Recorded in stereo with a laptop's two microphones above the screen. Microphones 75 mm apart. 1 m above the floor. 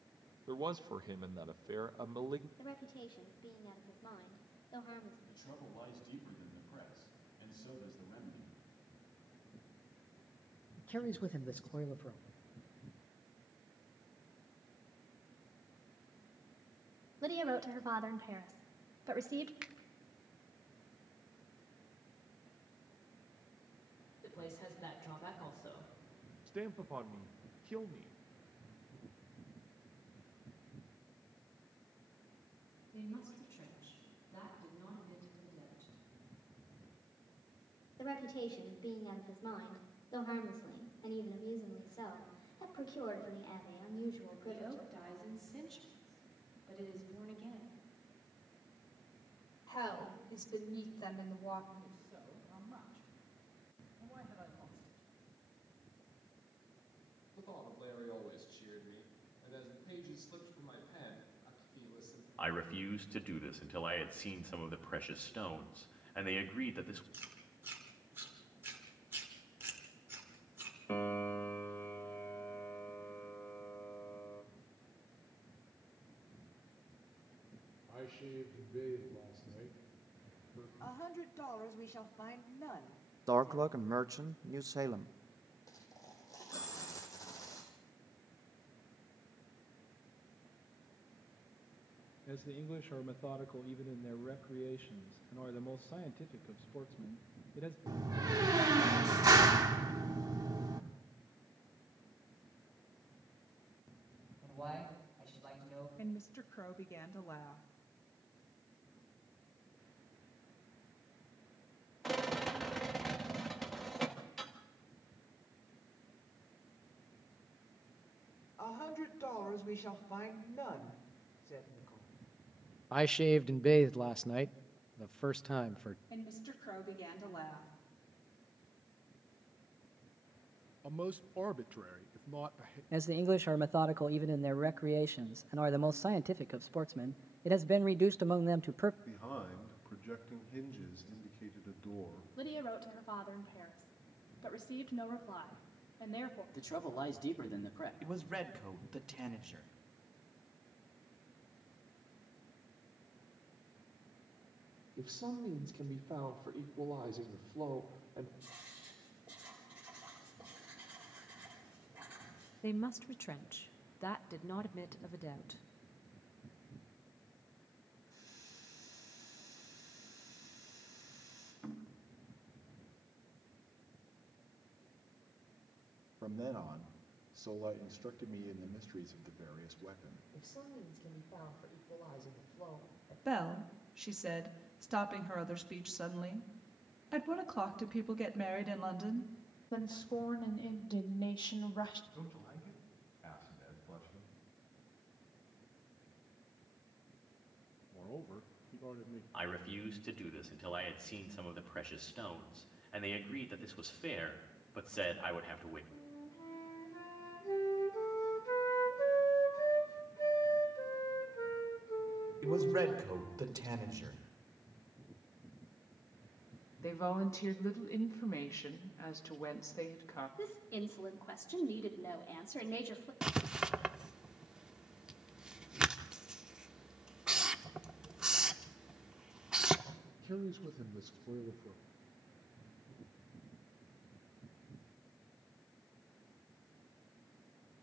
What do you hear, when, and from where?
0.5 s a man speaking: 65° right (ahead or behind), 0.9 m
2.6 s a woman speaking: 80° left, 1.9 m
5.3 s a man speaking: 75° left (ahead or behind), 5.5 m
10.8 s a man speaking: 20° left (ahead or behind), 0.8 m
17.2 s a woman speaking: 45° right (ahead or behind), 1.5 m
19.6 s a finger snap: 15° right (ahead or behind), 0.8 m
24.2 s a woman speaking: 40° left (ahead or behind), 4 m
26.5 s a man speaking: 15° right (ahead or behind), 0.7 m
32.9 s a woman speaking: 35° left (ahead or behind), 8 m
38.0 s a woman speaking: 65° left (ahead or behind), 4 m
44.5 s a woman speaking: 5° left (ahead or behind), 7 m
49.7 s a woman speaking: 70° left (ahead or behind), 4.5 m
51.7 s a man speaking: 15° right (ahead or behind), 5.5 m
57.4 s a man speaking: 75° left (ahead or behind), 7 m
62.4 s a man speaking: 20° left (ahead or behind), 1.5 m
67.1 s chewing: 30° right (ahead or behind), 2 m
70.9 s a piano: 35° left (ahead or behind), 1.0 m
77.9 s a man speaking: 5° left (ahead or behind), 3 m
80.8 s a woman speaking: 40° left (ahead or behind), 2 m
83.3 s a man speaking: 50° right (ahead or behind), 0.7 m
85.7 s a dropped coin: 45° left (ahead or behind), 3.5 m
92.3 s a man speaking: 20° left (ahead or behind), 0.6 m
97.9 s a door slam: 55° right (ahead or behind), 1.5 m
104.4 s a man speaking: 10° left (ahead or behind), 5.5 m
106.0 s a woman speaking: 35° left (ahead or behind), 0.8 m
112.0 s a rattle: centre (ahead or behind), 1.4 m
118.6 s a woman speaking: 35° left (ahead or behind), 3 m
122.9 s a man speaking: 10° left (ahead or behind), 0.6 m
126.1 s a woman speaking: 65° left (ahead or behind), 3 m
130.8 s a man speaking: 20° right (ahead or behind), 0.6 m
132.9 s a man speaking: 35° right (ahead or behind), 0.6 m
139.1 s a man speaking: 20° left (ahead or behind), 1.5 m
142.4 s a woman speaking: 65° left (ahead or behind), 1.6 m
146.5 s a man speaking: 55° left (ahead or behind), 2.5 m
148.0 s a man speaking: 10° right (ahead or behind), 1.4 m
155.0 s a woman speaking: 75° right (ahead or behind), 2 m
158.4 s writing: 20° right (ahead or behind), 5 m
162.6 s a woman speaking: 35° left (ahead or behind), 0.8 m
168.1 s a running tap: 55° left (ahead or behind), 8 m
171.6 s knocking: 10° left (ahead or behind), 3.5 m
176.2 s a man speaking: 55° right (ahead or behind), 1.6 m
180.3 s a woman speaking: 80° left, 4 m
183.2 s a woman speaking: 5° right (ahead or behind), 1.2 m
189.7 s a woman speaking: 75° left (ahead or behind), 1.7 m
192.1 s a man speaking: 30° left (ahead or behind), 5.5 m
197.9 s a man speaking: 40° left (ahead or behind), 1.0 m
199.3 s a man speaking: 10° left (ahead or behind), 2 m
205.9 s a flute: 55° left (ahead or behind), 4 m
212.4 s a man speaking: 55° right (ahead or behind), 3 m
216.8 s a woman speaking: 40° left (ahead or behind), 1.7 m
220.4 s a woman speaking: 35° left (ahead or behind), 2 m
223.2 s writing: 10° right (ahead or behind), 0.6 m
230.1 s a man speaking: 55° right (ahead or behind), 1.2 m